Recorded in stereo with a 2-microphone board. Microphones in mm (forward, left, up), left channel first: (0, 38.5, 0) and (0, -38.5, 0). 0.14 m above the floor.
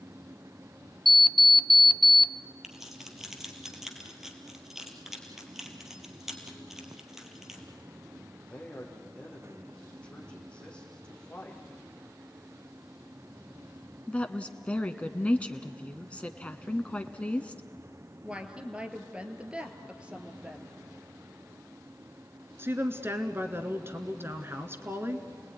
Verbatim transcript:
They are the enemies church insists to fight. That was very good-natured of you, said Catherine, quite pleased. Why, he might have been the death of some of them. See them standing by that old tumble-down house, Polly?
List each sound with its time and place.
1.1 s an alarm clock: centre (ahead or behind), 0.5 m
2.6 s keys jangling: 5° right (ahead or behind), 2.5 m
8.5 s a man speaking: 10° left (ahead or behind), 6 m
14.1 s a woman speaking: 20° left (ahead or behind), 1.0 m
18.2 s a woman speaking: 15° right (ahead or behind), 2.5 m
22.6 s a woman speaking: 35° right (ahead or behind), 1.7 m